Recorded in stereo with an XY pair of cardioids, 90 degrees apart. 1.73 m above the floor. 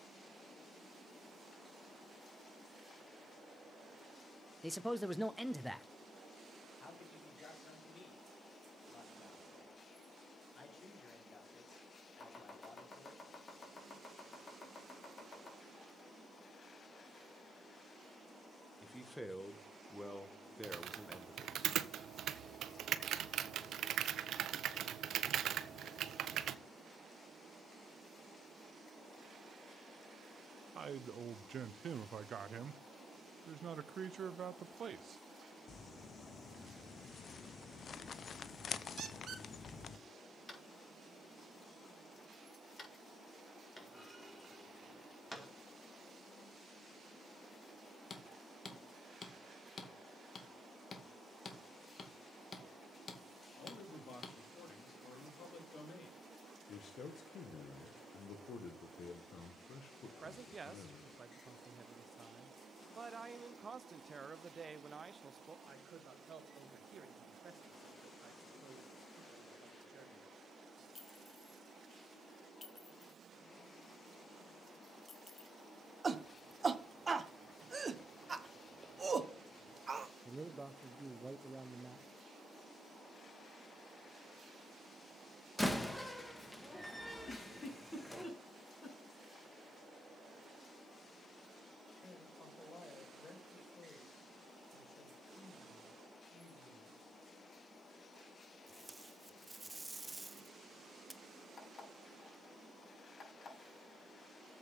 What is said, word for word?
They supposed there was no end to that. How could you be just unto me? I choose your injustice as my water for it. If he failed, well, there was an end of it. I'd old gent him if I got him. There's not a creature about the place. All of Rubach's recordings are in the public domain. The scouts came in and reported that they had found fresh footprints. Present, yes, like something heavy this time. But I am in constant terror of the day when I shall spoil. I could not help overhearing the confession. I suppose it's journey. The little box is being wiped around the mouth.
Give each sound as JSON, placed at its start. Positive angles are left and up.
{"t": 4.6, "sound": "a man speaking", "azimuth_deg": 10, "distance_m": 0.5}
{"t": 6.8, "sound": "a man speaking", "azimuth_deg": 50, "distance_m": 4.0}
{"t": 12.2, "sound": "chopping", "azimuth_deg": 45, "distance_m": 3.5}
{"t": 18.8, "sound": "a man speaking", "azimuth_deg": 5, "distance_m": 1.7}
{"t": 20.6, "sound": "typing on a keyboard", "azimuth_deg": -70, "distance_m": 0.9}
{"t": 30.8, "sound": "a man speaking", "azimuth_deg": -55, "distance_m": 0.7}
{"t": 35.7, "sound": "crumpling", "azimuth_deg": 60, "distance_m": 0.8}
{"t": 39.0, "sound": "a squeak", "azimuth_deg": -65, "distance_m": 2.5}
{"t": 40.5, "sound": "tapping", "azimuth_deg": 40, "distance_m": 5.5}
{"t": 43.8, "sound": "a clunk", "azimuth_deg": 10, "distance_m": 3.0}
{"t": 48.1, "sound": "hammering", "azimuth_deg": 50, "distance_m": 2.0}
{"t": 53.6, "sound": "a man speaking", "azimuth_deg": 65, "distance_m": 3.0}
{"t": 56.7, "sound": "a man speaking", "azimuth_deg": 65, "distance_m": 1.3}
{"t": 60.0, "sound": "a man speaking", "azimuth_deg": -35, "distance_m": 0.7}
{"t": 65.7, "sound": "a man speaking", "azimuth_deg": -50, "distance_m": 2.0}
{"t": 71.0, "sound": "a clink", "azimuth_deg": 40, "distance_m": 2.0}
{"t": 76.0, "sound": "a shout", "azimuth_deg": -30, "distance_m": 1.4}
{"t": 80.2, "sound": "a man speaking", "azimuth_deg": -15, "distance_m": 0.6}
{"t": 85.6, "sound": "a door slam", "azimuth_deg": 15, "distance_m": 1.7}
{"t": 87.2, "sound": "a giggle", "azimuth_deg": 35, "distance_m": 6.0}
{"t": 92.0, "sound": "a woman speaking", "azimuth_deg": 45, "distance_m": 6.0}
{"t": 98.7, "sound": "tape being pulled", "azimuth_deg": -10, "distance_m": 0.8}
{"t": 101.6, "sound": "an alarm clock", "azimuth_deg": 55, "distance_m": 6.0}